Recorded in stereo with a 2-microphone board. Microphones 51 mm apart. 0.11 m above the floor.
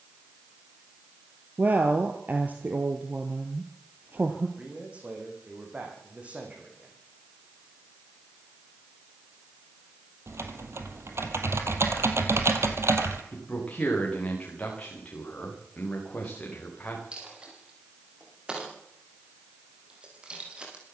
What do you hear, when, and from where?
1.6 s a woman speaking: 35° right (ahead or behind), 2 m
4.6 s a man speaking: 25° right (ahead or behind), 8.5 m
10.3 s typing on a keyboard: 60° right (ahead or behind), 3 m
13.3 s a man speaking: 25° left (ahead or behind), 10 m
17.1 s a dropped coin: 20° right (ahead or behind), 8 m